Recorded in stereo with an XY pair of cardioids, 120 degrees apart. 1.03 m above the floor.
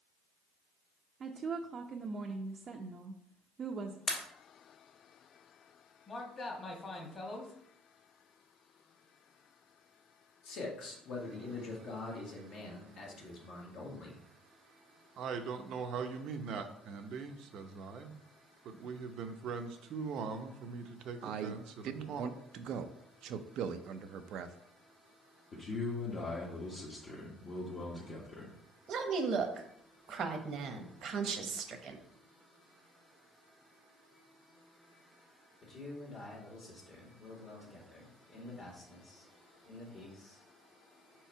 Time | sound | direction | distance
1.2 | a woman speaking | 40° right | 0.7 m
4.1 | a pop | 45° left | 2 m
6.1 | a man speaking | 35° left | 1.8 m
10.4 | a man speaking | 60° left | 1.8 m
15.2 | a man speaking | 60° right | 0.8 m
21.2 | a man speaking | 65° right | 0.6 m
25.5 | a man speaking | 45° left | 1.4 m
28.9 | a woman speaking | 50° right | 1.0 m
35.6 | a man speaking | 45° left | 1.8 m